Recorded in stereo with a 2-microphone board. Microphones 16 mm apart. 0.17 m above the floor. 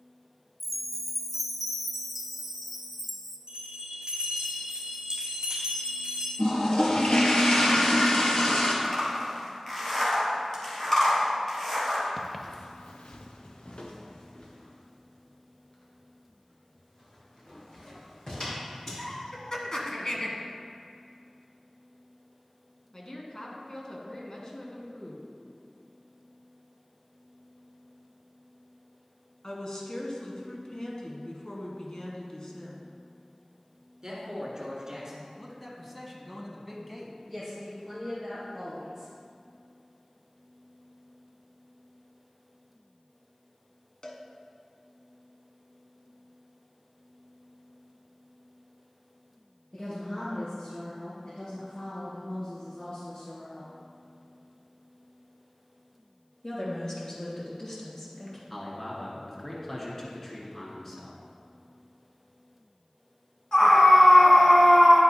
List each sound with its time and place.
0.6 s a chime: centre (ahead or behind), 0.8 m
3.5 s a bell: 40° right (ahead or behind), 1.8 m
6.4 s a toilet flushing: 65° left (ahead or behind), 1.6 m
8.8 s a zipper: 20° left (ahead or behind), 2.5 m
12.2 s footsteps: centre (ahead or behind), 0.9 m; by 18.9 s 45° left (ahead or behind), 8 m
19.0 s laughter: 35° left (ahead or behind), 1.3 m
22.9 s a woman speaking: 40° left (ahead or behind), 1.6 m
29.4 s a woman speaking: 45° left (ahead or behind), 1.3 m
34.0 s a man speaking: 30° right (ahead or behind), 2 m
35.4 s a man speaking: 5° left (ahead or behind), 1.3 m
37.3 s a woman speaking: 20° left (ahead or behind), 3 m
44.0 s a cowbell: 40° left (ahead or behind), 0.9 m
49.7 s a woman speaking: 70° left (ahead or behind), 3 m
56.4 s a woman speaking: 35° left (ahead or behind), 3 m
58.5 s a man speaking: 20° left (ahead or behind), 2 m
63.5 s a scream: 45° left (ahead or behind), 2 m